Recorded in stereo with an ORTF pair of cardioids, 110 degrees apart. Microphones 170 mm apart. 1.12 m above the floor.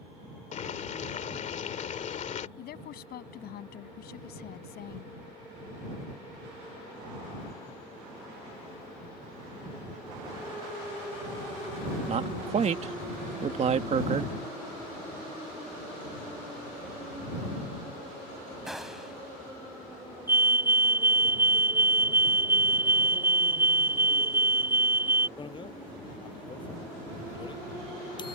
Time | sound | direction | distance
0.5 | boiling | 45° left | ?
2.6 | a woman speaking | 70° left | ?
12.1 | a man speaking | 40° right | ?
18.7 | a gunshot | straight ahead | ?
20.3 | a fire alarm | 15° right | ?
25.4 | a bicycle bell | 30° left | ?